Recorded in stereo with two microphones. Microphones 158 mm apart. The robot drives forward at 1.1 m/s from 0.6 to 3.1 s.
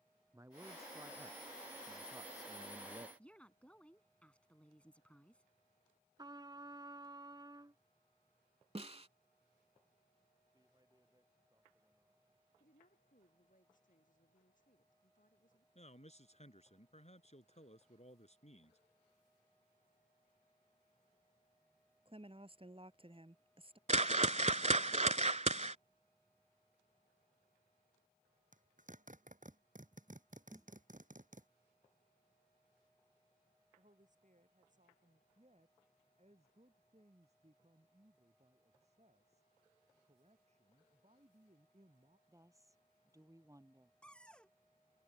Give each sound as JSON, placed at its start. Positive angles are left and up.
{"t": 0.3, "sound": "a man speaking", "side_deg": -20}
{"t": 3.2, "sound": "a woman speaking", "side_deg": 5}
{"t": 6.2, "sound": "a trumpet", "side_deg": -30}
{"t": 8.8, "sound": "a snare drum", "side_deg": -40}
{"t": 10.5, "sound": "a man speaking", "side_deg": -25}
{"t": 12.6, "sound": "a woman speaking", "side_deg": 55}
{"t": 15.8, "sound": "a man speaking", "side_deg": 45}
{"t": 22.1, "sound": "a woman speaking", "side_deg": -35}
{"t": 23.9, "sound": "a whoosh", "side_deg": -45}
{"t": 28.5, "sound": "a zipper", "side_deg": -55}
{"t": 30.5, "sound": "a snare drum", "side_deg": -20}
{"t": 33.8, "sound": "a woman speaking", "side_deg": -50}
{"t": 35.4, "sound": "a man speaking", "side_deg": -45}
{"t": 42.3, "sound": "a woman speaking", "side_deg": -20}
{"t": 44.0, "sound": "a cupboard door", "side_deg": 5}